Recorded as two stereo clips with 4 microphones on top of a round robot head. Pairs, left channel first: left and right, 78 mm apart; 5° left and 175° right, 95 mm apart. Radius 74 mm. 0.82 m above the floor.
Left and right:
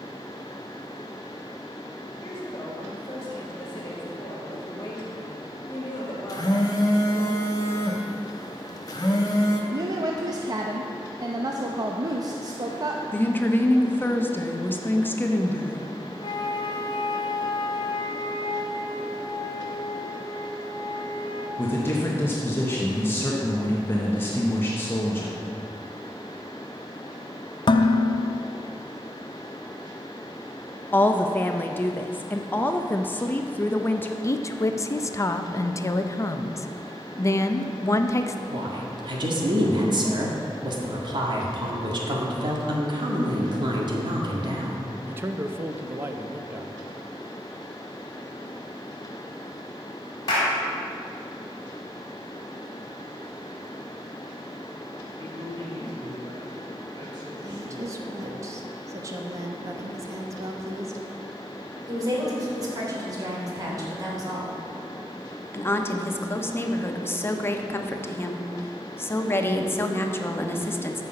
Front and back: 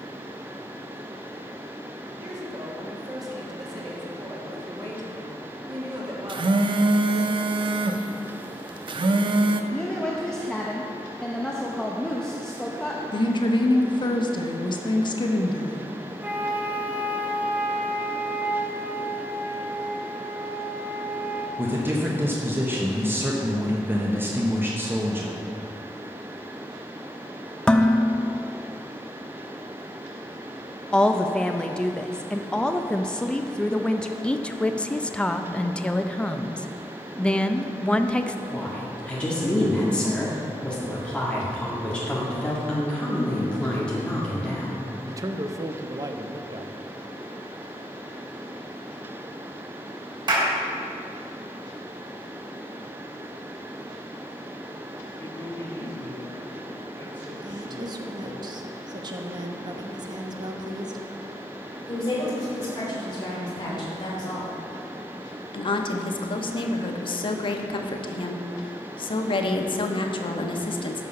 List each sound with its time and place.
2.2 s a woman speaking: 145° left, 2 m
6.3 s a phone buzzing: 145° left, 0.6 m
9.7 s a woman speaking: 80° right, 0.7 m
13.1 s a woman speaking: 30° left, 1.2 m
16.2 s a flute: 110° left, 1.0 m
21.6 s a man speaking: 130° left, 1.2 m
27.7 s dishes clattering: 85° left, 0.6 m
30.9 s a woman speaking: 75° left, 0.6 m
34.2 s a woman speaking: 75° left, 0.7 m
38.5 s a woman speaking: 75° right, 1.9 m
45.1 s a man speaking: 140° right, 0.6 m
50.3 s a clap: 140° left, 3.5 m
55.2 s a man speaking: 70° right, 3 m
57.4 s a woman speaking: 135° right, 1.0 m
61.9 s a woman speaking: 50° right, 3.5 m
65.5 s a woman speaking: 30° left, 1.1 m